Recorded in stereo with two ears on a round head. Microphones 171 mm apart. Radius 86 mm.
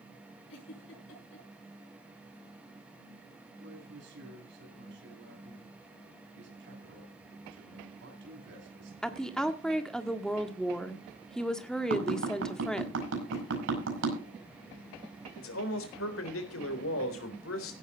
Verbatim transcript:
What if Monsieur is a capital to invest? At the outbreak of the World War, he was hurriedly sent to France. Its almost perpendicular walls were bristling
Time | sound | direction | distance
0.5 | a giggle | 65° left (ahead or behind) | 6.5 m
3.6 | a man speaking | 60° right (ahead or behind) | 8 m
9.0 | a woman speaking | 5° left (ahead or behind) | 1.5 m
11.9 | tapping | 75° right (ahead or behind) | 8 m
15.4 | a man speaking | 75° left (ahead or behind) | 4 m